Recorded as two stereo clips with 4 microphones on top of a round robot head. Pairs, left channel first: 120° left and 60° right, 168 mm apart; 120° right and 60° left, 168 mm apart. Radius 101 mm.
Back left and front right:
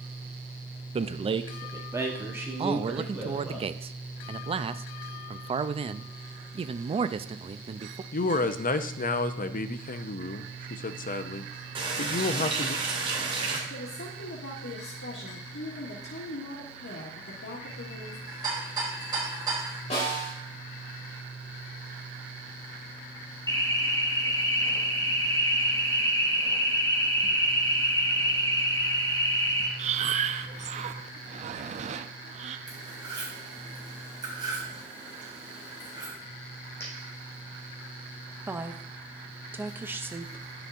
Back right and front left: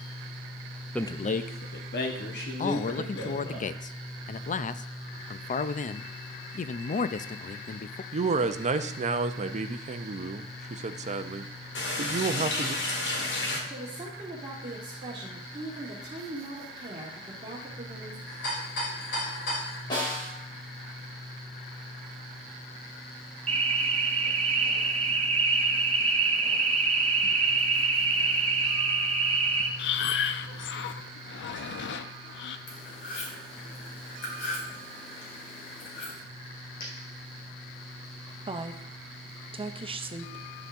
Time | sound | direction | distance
0.9 | a man speaking | 40° right | 0.6 m
2.6 | a man speaking | 105° right | 0.5 m
8.1 | a man speaking | 100° left | 0.7 m
11.8 | a running tap | 120° right | 2 m
13.7 | a woman speaking | 120° left | 1.8 m
18.3 | a rattle | 125° right | 4.5 m
19.9 | a snare drum | 175° left | 4.5 m
23.5 | an alarm | 65° left | 1.2 m
29.8 | breathing | 110° right | 0.5 m
32.7 | cutlery clinking | 125° right | 4 m
36.8 | a dropped coin | 160° right | 3.5 m
38.5 | a woman speaking | 15° left | 0.8 m